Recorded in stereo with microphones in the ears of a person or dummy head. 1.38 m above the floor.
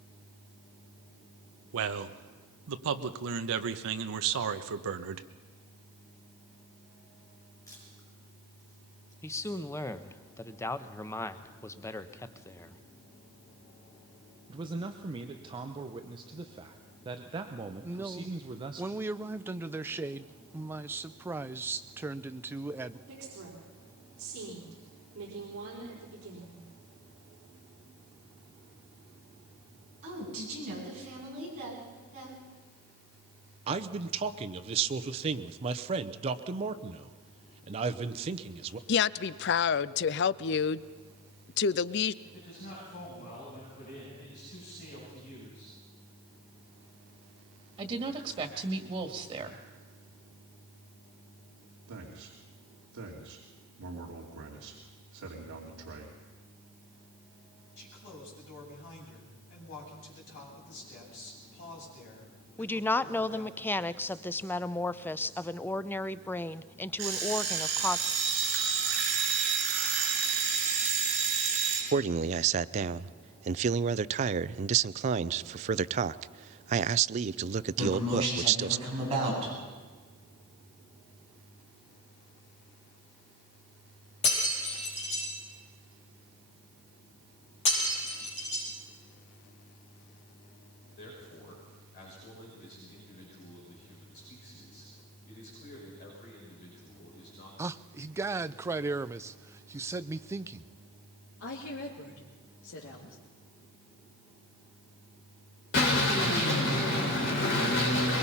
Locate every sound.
1.7 s a man speaking: 75° right (ahead or behind), 1.2 m
7.7 s a camera shutter: 15° left (ahead or behind), 7 m
9.2 s a man speaking: 15° left (ahead or behind), 1.0 m
14.5 s a man speaking: 25° right (ahead or behind), 0.9 m
17.8 s a man speaking: 15° right (ahead or behind), 0.7 m
23.1 s a woman speaking: 70° right (ahead or behind), 4.5 m
30.0 s a woman speaking: 40° right (ahead or behind), 9.5 m
33.7 s a man speaking: 30° right (ahead or behind), 0.8 m
38.9 s a woman speaking: 50° left (ahead or behind), 0.5 m
42.2 s a man speaking: 45° left (ahead or behind), 9 m
47.8 s a woman speaking: 25° right (ahead or behind), 1.7 m
51.9 s a man speaking: 75° right (ahead or behind), 2.5 m
57.8 s a man speaking: 55° left (ahead or behind), 7.5 m
62.6 s a woman speaking: 10° left (ahead or behind), 0.6 m
67.0 s an alarm clock: 70° right (ahead or behind), 7 m
71.9 s a man speaking: 35° right (ahead or behind), 0.6 m
77.8 s a man speaking: 35° right (ahead or behind), 9.5 m
84.2 s breaking glass: 30° left (ahead or behind), 8.5 m
90.9 s a man speaking: 50° left (ahead or behind), 6.5 m
97.6 s a man speaking: 15° right (ahead or behind), 0.6 m
101.4 s a woman speaking: 85° left, 3 m
105.7 s a drill: 60° left (ahead or behind), 6 m